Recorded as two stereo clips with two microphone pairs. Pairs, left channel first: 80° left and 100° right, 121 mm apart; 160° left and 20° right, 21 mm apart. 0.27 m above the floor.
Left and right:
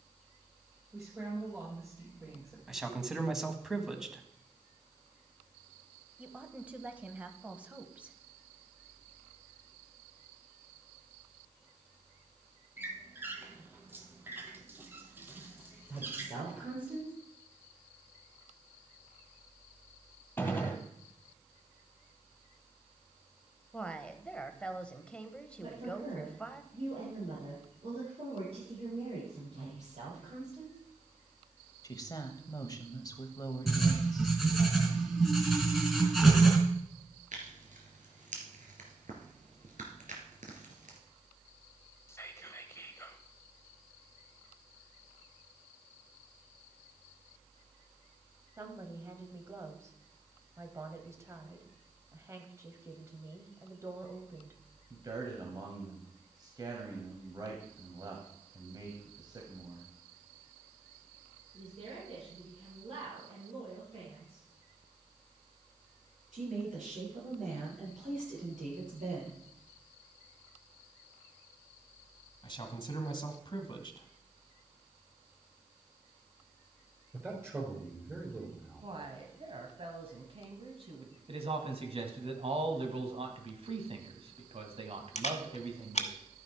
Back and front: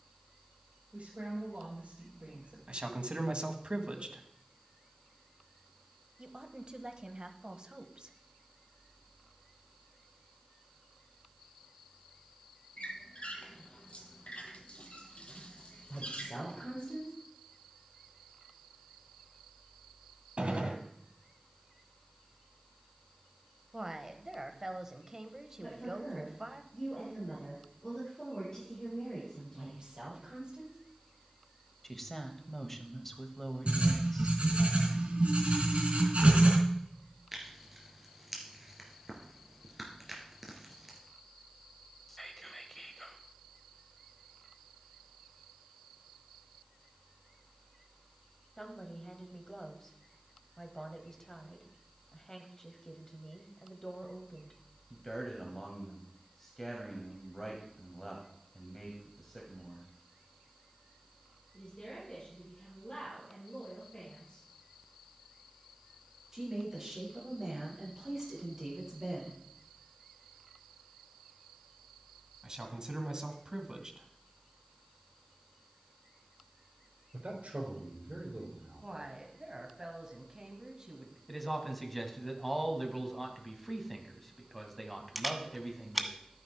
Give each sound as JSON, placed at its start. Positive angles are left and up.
{"t": 0.9, "sound": "a woman speaking", "azimuth_deg": -30, "distance_m": 5.0}
{"t": 2.7, "sound": "a man speaking", "azimuth_deg": -15, "distance_m": 1.6}
{"t": 6.2, "sound": "a woman speaking", "azimuth_deg": -25, "distance_m": 1.3}
{"t": 12.8, "sound": "a squeak", "azimuth_deg": -175, "distance_m": 1.5}
{"t": 15.9, "sound": "a woman speaking", "azimuth_deg": -170, "distance_m": 5.5}
{"t": 20.4, "sound": "a gunshot", "azimuth_deg": 5, "distance_m": 2.0}
{"t": 23.7, "sound": "a woman speaking", "azimuth_deg": 10, "distance_m": 0.9}
{"t": 25.6, "sound": "a woman speaking", "azimuth_deg": -140, "distance_m": 6.5}
{"t": 29.6, "sound": "a woman speaking", "azimuth_deg": -75, "distance_m": 6.5}
{"t": 31.8, "sound": "a woman speaking", "azimuth_deg": 90, "distance_m": 1.2}
{"t": 33.7, "sound": "writing", "azimuth_deg": -15, "distance_m": 3.5}
{"t": 37.3, "sound": "tearing paper", "azimuth_deg": -110, "distance_m": 2.5}
{"t": 42.1, "sound": "whispering", "azimuth_deg": 90, "distance_m": 1.1}
{"t": 48.6, "sound": "a woman speaking", "azimuth_deg": -150, "distance_m": 1.7}
{"t": 54.9, "sound": "a man speaking", "azimuth_deg": -135, "distance_m": 1.8}
{"t": 61.5, "sound": "a woman speaking", "azimuth_deg": -140, "distance_m": 5.0}
{"t": 66.3, "sound": "a woman speaking", "azimuth_deg": -95, "distance_m": 7.0}
{"t": 72.4, "sound": "a man speaking", "azimuth_deg": 30, "distance_m": 1.7}
{"t": 77.1, "sound": "a man speaking", "azimuth_deg": -30, "distance_m": 4.5}
{"t": 78.8, "sound": "a woman speaking", "azimuth_deg": -75, "distance_m": 1.7}
{"t": 81.3, "sound": "a man speaking", "azimuth_deg": -115, "distance_m": 2.0}
{"t": 85.2, "sound": "a camera shutter", "azimuth_deg": 65, "distance_m": 1.0}